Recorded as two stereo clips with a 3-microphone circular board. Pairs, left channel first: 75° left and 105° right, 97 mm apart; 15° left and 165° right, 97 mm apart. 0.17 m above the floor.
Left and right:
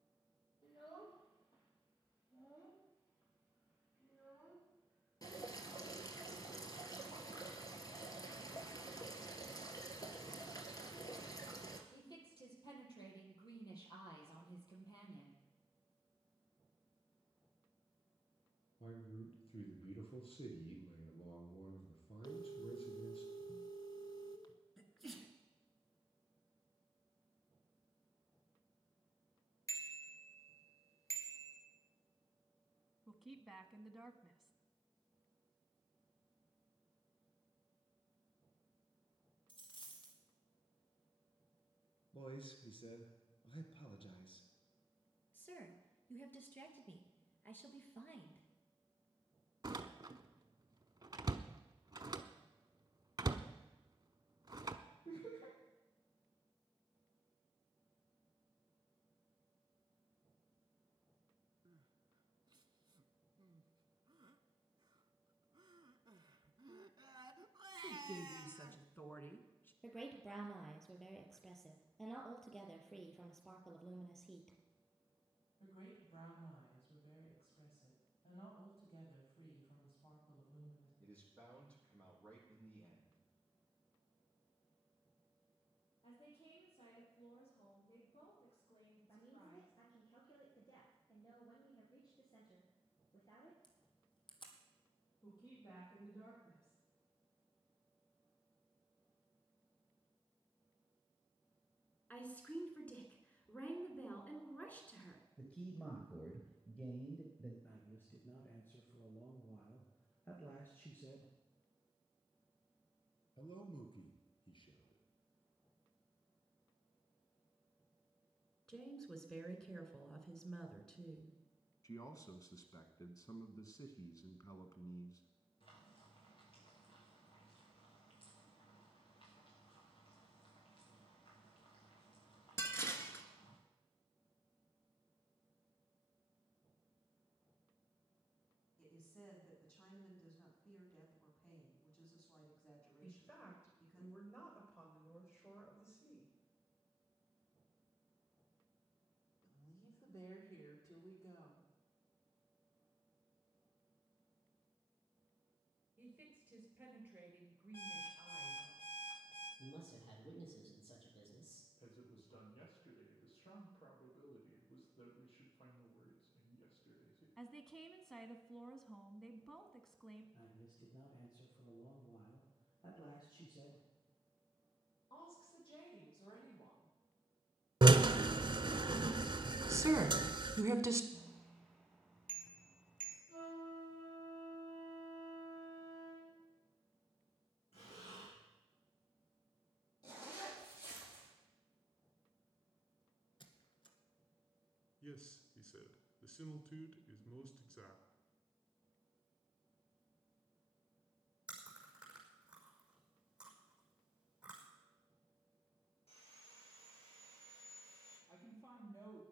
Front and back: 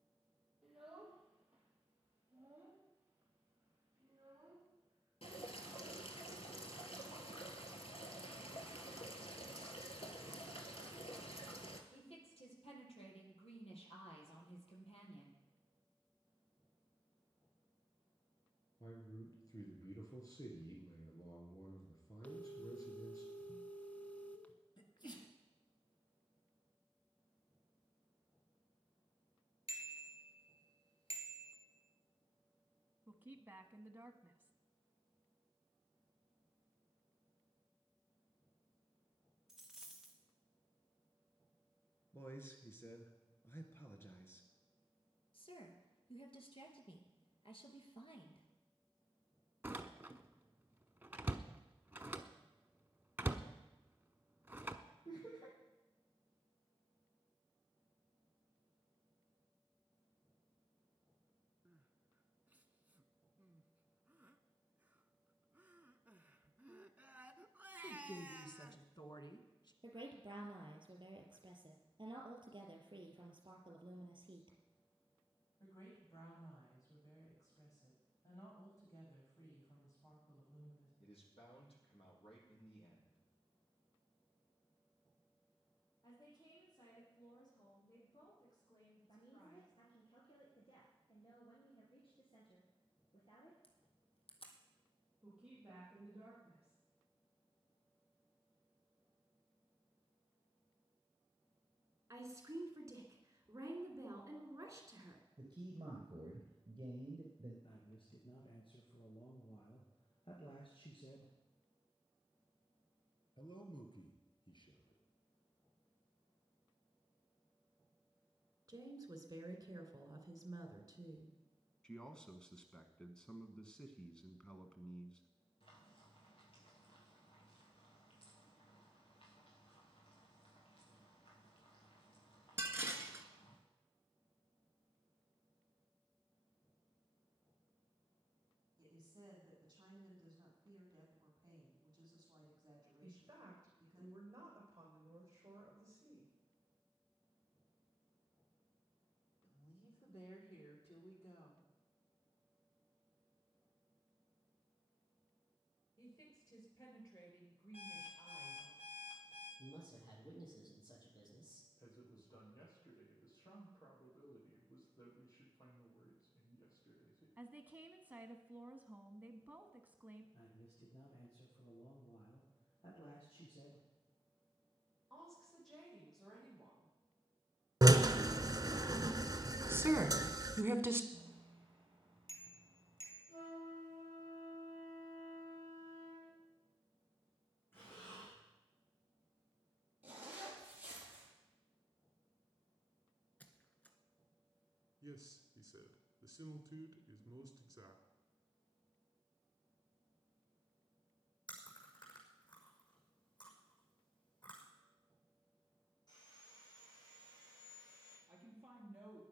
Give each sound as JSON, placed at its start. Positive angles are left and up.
{"t": 0.6, "sound": "a child speaking", "azimuth_deg": 105, "distance_m": 4.0}
{"t": 5.2, "sound": "dripping", "azimuth_deg": 25, "distance_m": 1.8}
{"t": 11.9, "sound": "a woman speaking", "azimuth_deg": 30, "distance_m": 5.0}
{"t": 18.8, "sound": "a man speaking", "azimuth_deg": 65, "distance_m": 3.5}
{"t": 22.2, "sound": "a phone ringing", "azimuth_deg": 85, "distance_m": 1.3}
{"t": 24.8, "sound": "a sneeze", "azimuth_deg": -10, "distance_m": 3.0}
{"t": 29.7, "sound": "a bicycle bell", "azimuth_deg": 20, "distance_m": 2.5}
{"t": 33.1, "sound": "a woman speaking", "azimuth_deg": 170, "distance_m": 1.0}
{"t": 39.5, "sound": "a dropped coin", "azimuth_deg": 110, "distance_m": 3.5}
{"t": 42.1, "sound": "a man speaking", "azimuth_deg": 75, "distance_m": 2.5}
{"t": 45.3, "sound": "a woman speaking", "azimuth_deg": 5, "distance_m": 2.5}
{"t": 49.6, "sound": "a door slam", "azimuth_deg": -105, "distance_m": 0.9}
{"t": 55.0, "sound": "laughter", "azimuth_deg": 55, "distance_m": 9.0}
{"t": 61.6, "sound": "crying", "azimuth_deg": -100, "distance_m": 0.8}
{"t": 67.8, "sound": "a woman speaking", "azimuth_deg": 10, "distance_m": 1.8}
{"t": 69.8, "sound": "a woman speaking", "azimuth_deg": 160, "distance_m": 4.5}
{"t": 75.6, "sound": "a woman speaking", "azimuth_deg": 70, "distance_m": 9.5}
{"t": 81.0, "sound": "a man speaking", "azimuth_deg": 0, "distance_m": 5.5}
{"t": 86.0, "sound": "a woman speaking", "azimuth_deg": 65, "distance_m": 7.0}
{"t": 89.1, "sound": "a woman speaking", "azimuth_deg": 30, "distance_m": 3.5}
{"t": 93.6, "sound": "a camera shutter", "azimuth_deg": 35, "distance_m": 2.5}
{"t": 95.2, "sound": "a woman speaking", "azimuth_deg": 115, "distance_m": 7.5}
{"t": 102.1, "sound": "a woman speaking", "azimuth_deg": 145, "distance_m": 2.5}
{"t": 105.4, "sound": "a man speaking", "azimuth_deg": 155, "distance_m": 3.0}
{"t": 107.6, "sound": "a man speaking", "azimuth_deg": 10, "distance_m": 2.5}
{"t": 113.4, "sound": "a man speaking", "azimuth_deg": 45, "distance_m": 2.5}
{"t": 118.7, "sound": "a woman speaking", "azimuth_deg": 160, "distance_m": 2.5}
{"t": 121.8, "sound": "a man speaking", "azimuth_deg": 90, "distance_m": 1.3}
{"t": 125.6, "sound": "frying", "azimuth_deg": 45, "distance_m": 5.0}
{"t": 132.6, "sound": "dishes clattering", "azimuth_deg": 135, "distance_m": 1.5}
{"t": 138.8, "sound": "a woman speaking", "azimuth_deg": 145, "distance_m": 8.5}
{"t": 143.0, "sound": "a woman speaking", "azimuth_deg": 140, "distance_m": 8.0}
{"t": 149.4, "sound": "a woman speaking", "azimuth_deg": 20, "distance_m": 8.5}
{"t": 156.0, "sound": "a woman speaking", "azimuth_deg": -35, "distance_m": 3.5}
{"t": 157.7, "sound": "an alarm clock", "azimuth_deg": 15, "distance_m": 6.5}
{"t": 159.6, "sound": "a man speaking", "azimuth_deg": 65, "distance_m": 7.0}
{"t": 161.8, "sound": "a man speaking", "azimuth_deg": 70, "distance_m": 7.0}
{"t": 167.4, "sound": "a woman speaking", "azimuth_deg": 155, "distance_m": 1.1}
{"t": 170.3, "sound": "a man speaking", "azimuth_deg": 25, "distance_m": 7.5}
{"t": 175.1, "sound": "a woman speaking", "azimuth_deg": 105, "distance_m": 10.0}
{"t": 177.8, "sound": "a drill", "azimuth_deg": -125, "distance_m": 0.9}
{"t": 179.7, "sound": "a woman speaking", "azimuth_deg": -125, "distance_m": 1.1}
{"t": 181.1, "sound": "a bicycle bell", "azimuth_deg": 155, "distance_m": 3.0}
{"t": 183.3, "sound": "a flute", "azimuth_deg": 20, "distance_m": 7.0}
{"t": 187.7, "sound": "breathing", "azimuth_deg": 85, "distance_m": 6.5}
{"t": 190.0, "sound": "a zipper", "azimuth_deg": 125, "distance_m": 5.0}
{"t": 193.4, "sound": "a squeak", "azimuth_deg": 85, "distance_m": 1.5}
{"t": 195.0, "sound": "a man speaking", "azimuth_deg": 150, "distance_m": 2.0}
{"t": 201.5, "sound": "chewing", "azimuth_deg": -25, "distance_m": 5.5}
{"t": 206.1, "sound": "sawing", "azimuth_deg": 60, "distance_m": 6.0}
{"t": 208.3, "sound": "a woman speaking", "azimuth_deg": 125, "distance_m": 4.0}